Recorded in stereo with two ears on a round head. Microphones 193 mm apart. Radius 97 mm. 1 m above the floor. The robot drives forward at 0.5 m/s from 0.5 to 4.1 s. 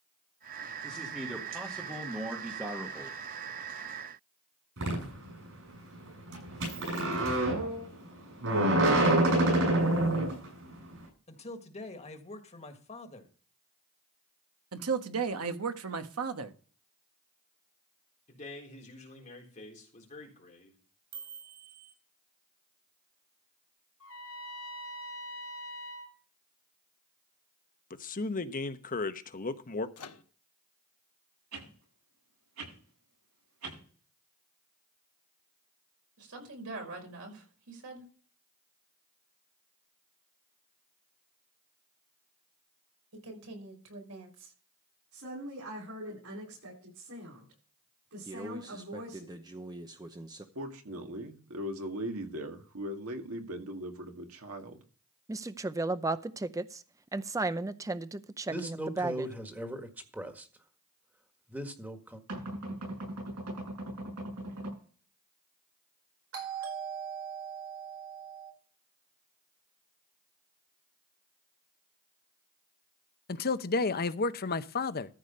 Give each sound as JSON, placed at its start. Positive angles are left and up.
{"t": 0.8, "sound": "a man speaking", "side_deg": -5, "distance_m": 2.5}
{"t": 4.8, "sound": "a door slam", "side_deg": -65, "distance_m": 8.0}
{"t": 11.3, "sound": "a man speaking", "side_deg": 30, "distance_m": 1.7}
{"t": 14.7, "sound": "a man speaking", "side_deg": -75, "distance_m": 1.1}
{"t": 18.3, "sound": "a man speaking", "side_deg": 35, "distance_m": 3.5}
{"t": 21.1, "sound": "a chime", "side_deg": -60, "distance_m": 6.0}
{"t": 24.0, "sound": "a trumpet", "side_deg": 80, "distance_m": 4.0}
{"t": 27.9, "sound": "a man speaking", "side_deg": 40, "distance_m": 0.9}
{"t": 30.0, "sound": "a microwave", "side_deg": 75, "distance_m": 1.0}
{"t": 31.5, "sound": "a whoosh", "side_deg": -80, "distance_m": 9.0}
{"t": 36.2, "sound": "a woman speaking", "side_deg": -75, "distance_m": 5.5}
{"t": 43.1, "sound": "a woman speaking", "side_deg": -85, "distance_m": 5.0}
{"t": 45.1, "sound": "a woman speaking", "side_deg": -75, "distance_m": 7.5}
{"t": 48.2, "sound": "a man speaking", "side_deg": -20, "distance_m": 0.8}
{"t": 50.5, "sound": "a man speaking", "side_deg": -70, "distance_m": 2.0}
{"t": 55.3, "sound": "a woman speaking", "side_deg": -15, "distance_m": 0.6}
{"t": 58.5, "sound": "a man speaking", "side_deg": -5, "distance_m": 1.6}
{"t": 62.3, "sound": "knocking", "side_deg": -85, "distance_m": 8.0}
{"t": 66.3, "sound": "a doorbell", "side_deg": -70, "distance_m": 5.0}
{"t": 73.3, "sound": "a man speaking", "side_deg": 45, "distance_m": 0.7}